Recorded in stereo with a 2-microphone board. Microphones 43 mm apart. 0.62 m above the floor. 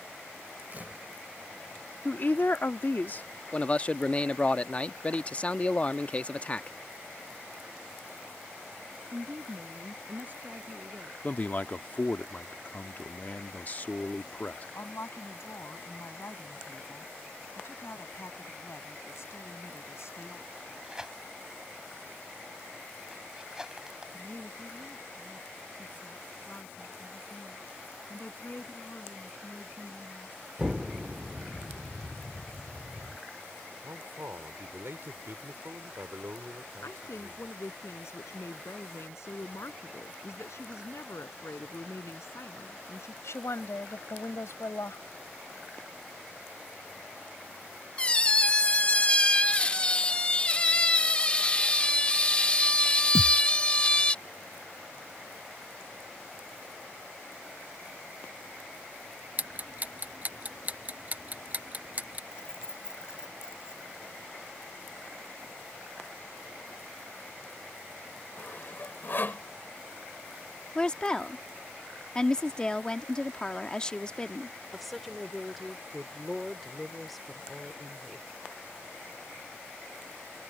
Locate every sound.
0.7 s a camera shutter: 35° right (ahead or behind)
2.0 s a woman speaking: 45° left (ahead or behind)
3.5 s a man speaking: 30° left (ahead or behind)
9.1 s a woman speaking: 40° right (ahead or behind)
11.2 s a man speaking: 35° left (ahead or behind)
14.8 s a woman speaking: 70° left (ahead or behind)
20.6 s tearing paper: 10° right (ahead or behind)
24.1 s a woman speaking: 45° left (ahead or behind)
30.6 s an explosion: 15° right (ahead or behind)
33.8 s a man speaking: 65° right (ahead or behind)
36.8 s a woman speaking: 75° left (ahead or behind)
43.2 s a woman speaking: 75° left (ahead or behind)
48.0 s a squeak: 25° left (ahead or behind)
53.1 s a thud: 80° right
59.4 s ticking: 35° right (ahead or behind)
62.3 s keys jangling: 15° right (ahead or behind)
68.4 s sawing: 45° left (ahead or behind)
70.8 s a woman speaking: 20° left (ahead or behind)
74.7 s a woman speaking: centre (ahead or behind)